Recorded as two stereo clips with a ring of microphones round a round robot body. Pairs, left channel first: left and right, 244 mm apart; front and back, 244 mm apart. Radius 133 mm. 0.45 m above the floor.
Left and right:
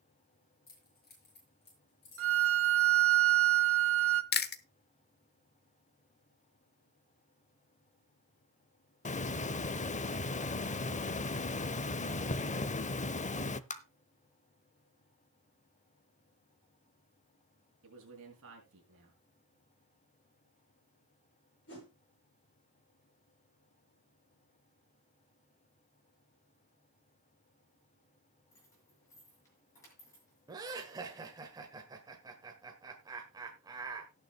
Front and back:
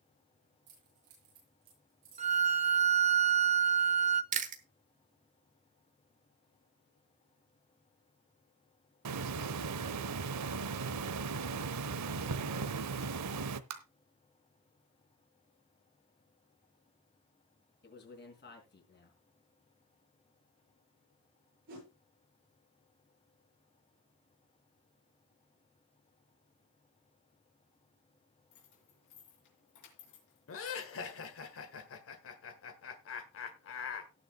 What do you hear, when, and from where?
0.7 s keys jangling: 145° left, 6.5 m; by 2.3 s 130° left, 7.5 m
2.2 s a violin: 120° right, 0.9 m
4.3 s chewing: 125° left, 1.0 m
9.1 s a hiss: 155° left, 0.7 m
13.7 s tapping: 150° left, 1.3 m
17.8 s a man speaking: 45° right, 4.5 m
21.7 s a whoosh: 130° left, 9 m
28.5 s keys jangling: 10° left, 4.5 m
30.5 s laughter: 15° right, 1.6 m